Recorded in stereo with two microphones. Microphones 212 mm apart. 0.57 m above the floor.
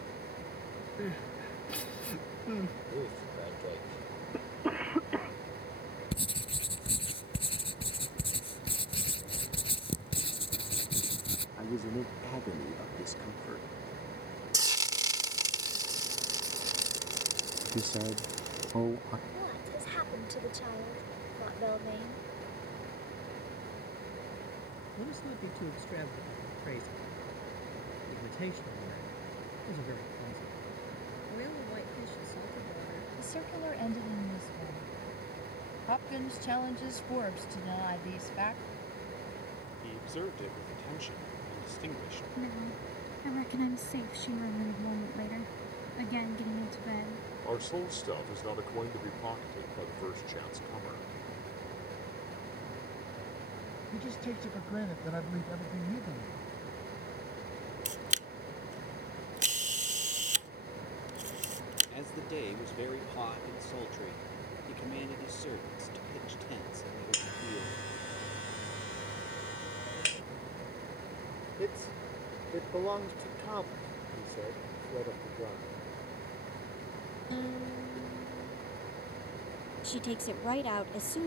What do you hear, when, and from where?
1.0 s crying: 5° left (ahead or behind)
2.9 s a man speaking: 30° right (ahead or behind)
4.3 s a cough: 5° right (ahead or behind)
6.1 s writing: 25° left (ahead or behind)
11.6 s a man speaking: 10° left (ahead or behind)
14.5 s frying: 15° right (ahead or behind)
17.7 s a man speaking: 25° right (ahead or behind)
19.3 s a woman speaking: 60° right (ahead or behind)
25.0 s a man speaking: 65° left (ahead or behind)
31.3 s a woman speaking: 65° left (ahead or behind)
33.2 s a woman speaking: 40° left (ahead or behind)
39.8 s a man speaking: 35° left (ahead or behind)
42.4 s a woman speaking: 55° left (ahead or behind)
47.5 s a man speaking: 20° left (ahead or behind)
53.9 s a man speaking: 5° left (ahead or behind)
57.9 s a camera shutter: 35° right (ahead or behind)
61.9 s a man speaking: 35° left (ahead or behind)
67.1 s a buzzer: 65° left (ahead or behind)
71.6 s a man speaking: 10° right (ahead or behind)
77.3 s a guitar: 25° left (ahead or behind)
79.8 s a woman speaking: 25° left (ahead or behind)